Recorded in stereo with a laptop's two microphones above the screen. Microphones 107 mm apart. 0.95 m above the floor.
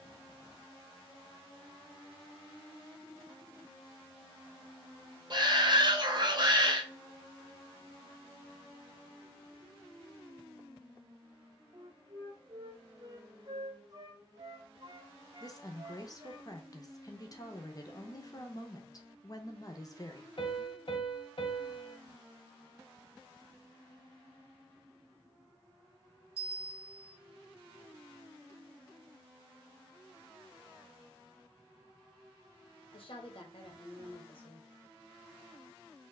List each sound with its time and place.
5.3 s a shout: 45° right (ahead or behind), 1.2 m
11.7 s a flute: 45° right (ahead or behind), 1.4 m
15.4 s a woman speaking: 35° left (ahead or behind), 0.7 m
20.4 s a piano: 60° left (ahead or behind), 2 m
26.4 s a bell: 60° right (ahead or behind), 1.2 m
32.9 s a woman speaking: 60° left (ahead or behind), 1.3 m